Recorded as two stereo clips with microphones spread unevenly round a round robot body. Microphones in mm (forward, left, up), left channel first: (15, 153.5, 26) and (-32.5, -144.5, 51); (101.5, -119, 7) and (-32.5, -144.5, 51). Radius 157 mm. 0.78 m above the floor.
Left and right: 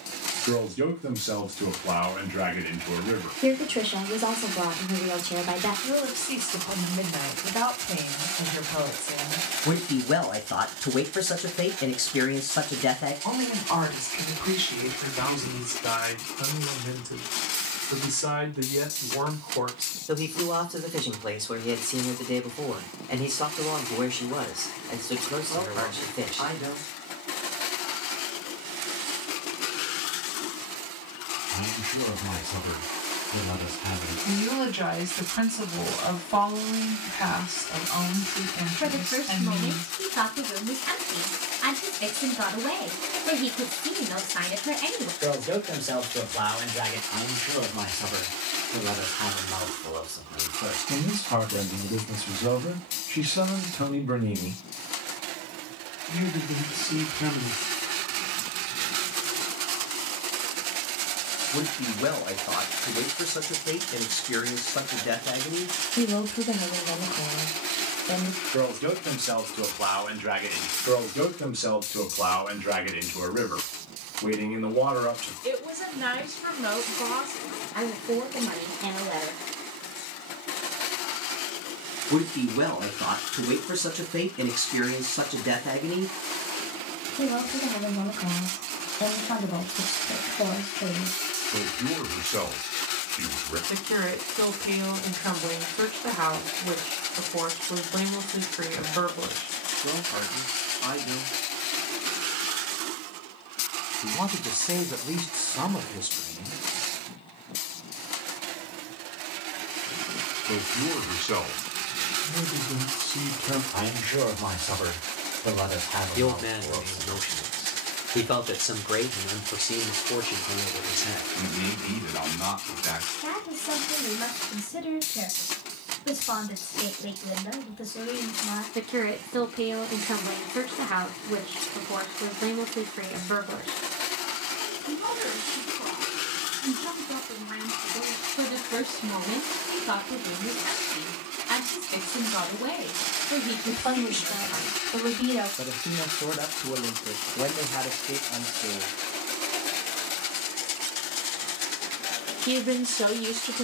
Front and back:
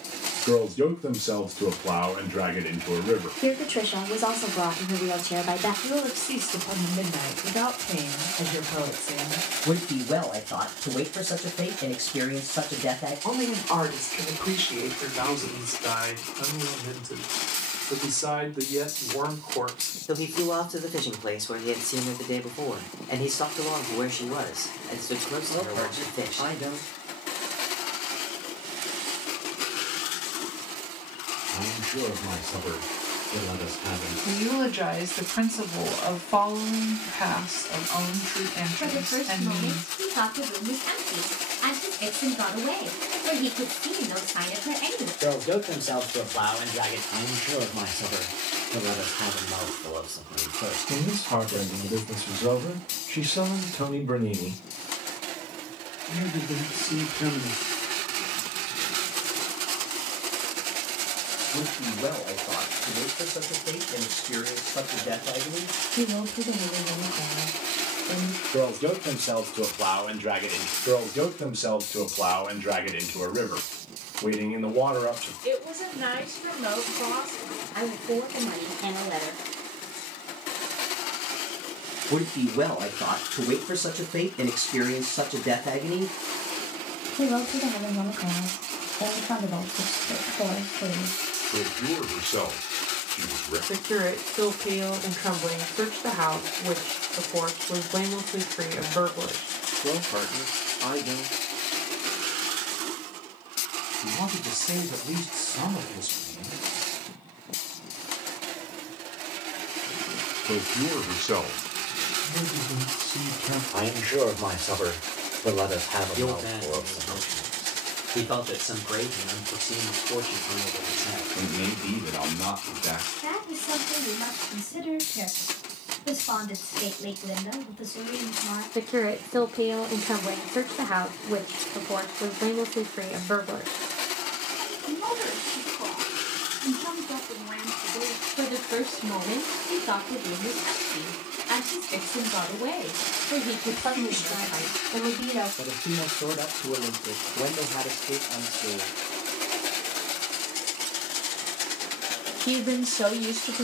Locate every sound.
0.5 s a man speaking: 100° right, 0.8 m
3.4 s a woman speaking: 25° right, 1.0 m
5.8 s a woman speaking: 130° right, 1.2 m
9.7 s a man speaking: 105° left, 0.8 m
13.2 s a woman speaking: 110° right, 2 m
15.2 s a man speaking: 105° right, 1.8 m
20.1 s a man speaking: 25° right, 1.0 m
25.5 s a woman speaking: 135° right, 0.9 m
31.5 s a man speaking: 95° right, 2 m
34.2 s a woman speaking: 100° right, 2 m
38.8 s a woman speaking: 140° right, 2 m
45.2 s a man speaking: 25° right, 1.0 m
47.1 s a man speaking: 140° right, 0.9 m
50.9 s a man speaking: 145° right, 1.7 m
56.1 s a man speaking: 95° right, 2 m
61.5 s a man speaking: 65° left, 0.6 m
66.0 s a woman speaking: 135° left, 0.6 m
68.5 s a man speaking: 120° right, 1.0 m
70.8 s a man speaking: 140° right, 1.3 m
75.4 s a woman speaking: 155° right, 0.8 m
77.7 s a woman speaking: 160° right, 0.8 m
82.1 s a man speaking: 160° right, 1.3 m
87.2 s a woman speaking: 40° left, 0.9 m
91.5 s a man speaking: 15° right, 0.9 m
93.7 s a woman speaking: 90° right, 1.5 m
99.8 s a woman speaking: 105° right, 1.0 m
104.0 s a woman speaking: 175° left, 0.5 m
110.5 s a man speaking: 95° right, 0.8 m
112.2 s a man speaking: 165° right, 0.7 m
113.7 s a man speaking: 110° right, 1.8 m
116.2 s a man speaking: 100° left, 0.6 m
121.3 s a man speaking: 120° right, 1.1 m
123.2 s a woman speaking: 5° right, 1.1 m
128.8 s a woman speaking: 90° right, 0.9 m
134.6 s a woman speaking: 145° right, 2 m
138.4 s a woman speaking: 140° right, 2 m
143.7 s a woman speaking: 95° right, 1.9 m
145.6 s a man speaking: 15° left, 0.7 m
152.5 s a woman speaking: 95° right, 1.1 m